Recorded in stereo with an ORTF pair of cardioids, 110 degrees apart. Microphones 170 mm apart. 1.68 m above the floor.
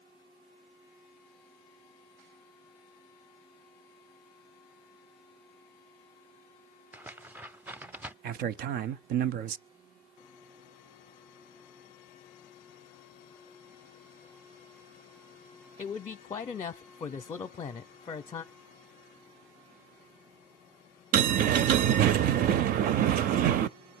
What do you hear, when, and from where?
6.9 s tearing paper: 10° right, 0.5 m
8.2 s a man speaking: 65° right, 0.7 m
15.8 s a man speaking: 30° left, 0.6 m
21.1 s a bell: 60° right, 0.6 m